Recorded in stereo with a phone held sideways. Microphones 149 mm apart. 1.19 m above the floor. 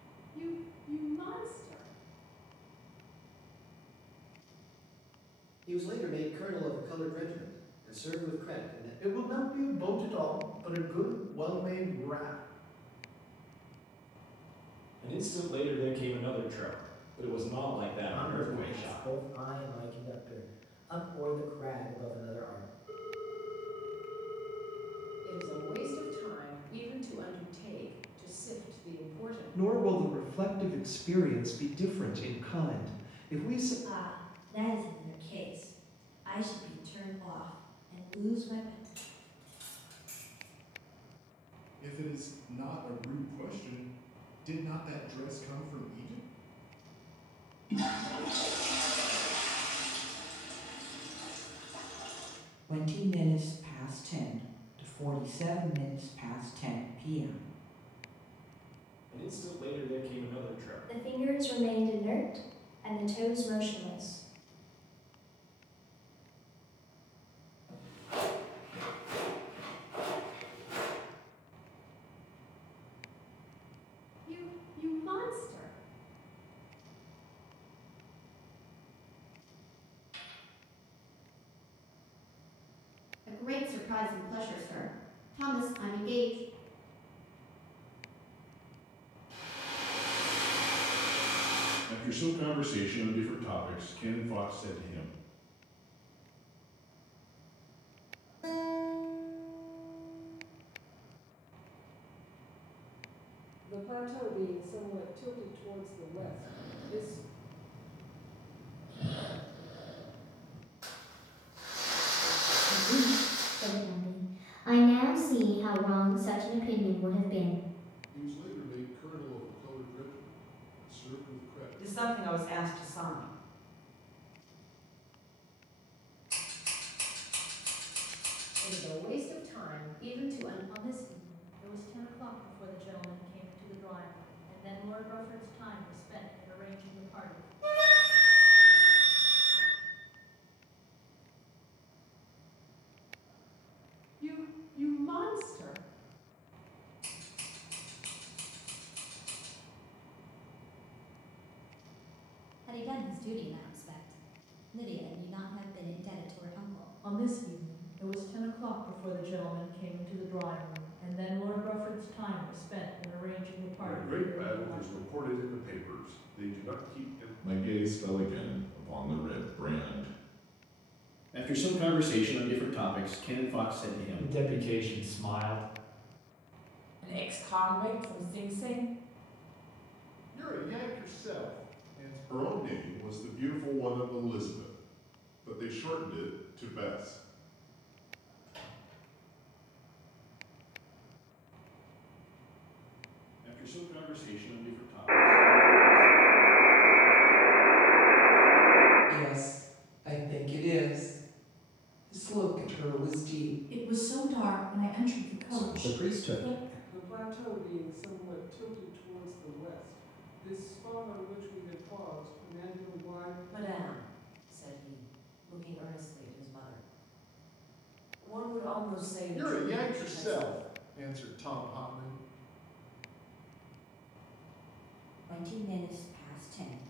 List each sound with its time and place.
0.3 s a woman speaking: 10° left (ahead or behind), 0.8 m
5.7 s a man speaking: 5° right (ahead or behind), 1.2 m
9.0 s a man speaking: 20° right (ahead or behind), 1.6 m
15.0 s a man speaking: 30° right (ahead or behind), 0.9 m
18.1 s a man speaking: 10° left (ahead or behind), 1.5 m
22.9 s a ringtone: 15° left (ahead or behind), 1.3 m
25.2 s a woman speaking: 30° right (ahead or behind), 0.8 m
29.5 s a man speaking: 10° left (ahead or behind), 0.7 m
33.8 s a woman speaking: 35° right (ahead or behind), 1.4 m
38.8 s a dropped coin: 20° left (ahead or behind), 1.6 m
41.8 s a man speaking: 70° right (ahead or behind), 0.5 m
47.7 s a toilet flushing: 55° left (ahead or behind), 0.6 m
52.7 s a woman speaking: 55° right (ahead or behind), 0.6 m
59.1 s a man speaking: 15° left (ahead or behind), 0.6 m
60.9 s a woman speaking: centre (ahead or behind), 1.3 m
67.7 s a drawer: 30° right (ahead or behind), 1.9 m
74.3 s a woman speaking: 50° right (ahead or behind), 0.8 m
80.1 s a dropped coin: 45° right (ahead or behind), 1.4 m
83.3 s a woman speaking: 55° right (ahead or behind), 0.9 m
89.3 s a hair dryer: 45° right (ahead or behind), 0.6 m
91.9 s a man speaking: 15° right (ahead or behind), 1.0 m
98.4 s a guitar: 20° right (ahead or behind), 0.7 m
103.7 s a woman speaking: 50° right (ahead or behind), 1.4 m
106.2 s breathing: 15° right (ahead or behind), 0.9 m
110.8 s crumpling: 20° right (ahead or behind), 0.7 m
112.7 s a woman speaking: 25° left (ahead or behind), 1.0 m
118.1 s a man speaking: 30° left (ahead or behind), 1.2 m
121.8 s a woman speaking: 20° left (ahead or behind), 1.6 m
126.3 s scissors: 25° right (ahead or behind), 1.7 m
128.6 s a woman speaking: 25° right (ahead or behind), 1.8 m
130.7 s a woman speaking: centre (ahead or behind), 1.0 m
137.6 s a flute: 55° right (ahead or behind), 0.7 m
144.2 s a woman speaking: 10° right (ahead or behind), 0.6 m
147.0 s scissors: 40° right (ahead or behind), 1.5 m
152.7 s a woman speaking: 25° right (ahead or behind), 0.5 m
157.0 s a woman speaking: 15° right (ahead or behind), 0.6 m
163.8 s a man speaking: 65° right (ahead or behind), 0.7 m
167.4 s a man speaking: 40° right (ahead or behind), 0.7 m
171.3 s a man speaking: centre (ahead or behind), 0.7 m
174.2 s a man speaking: 40° left (ahead or behind), 0.9 m
177.0 s a woman speaking: 30° right (ahead or behind), 0.6 m
180.3 s a man speaking: 15° right (ahead or behind), 0.6 m
182.3 s a man speaking: centre (ahead or behind), 0.8 m
188.5 s a microwave: 10° right (ahead or behind), 0.8 m
193.4 s a man speaking: 10° left (ahead or behind), 1.0 m
195.1 s a buzzer: 15° right (ahead or behind), 1.4 m
199.1 s a woman speaking: 50° right (ahead or behind), 1.0 m
203.7 s a woman speaking: 75° right (ahead or behind), 1.0 m
205.5 s a man speaking: 70° right (ahead or behind), 1.3 m
206.8 s a woman speaking: 20° right (ahead or behind), 1.7 m
213.5 s a woman speaking: 30° right (ahead or behind), 1.7 m
219.3 s a man speaking: centre (ahead or behind), 0.5 m
225.3 s a woman speaking: 70° right (ahead or behind), 1.0 m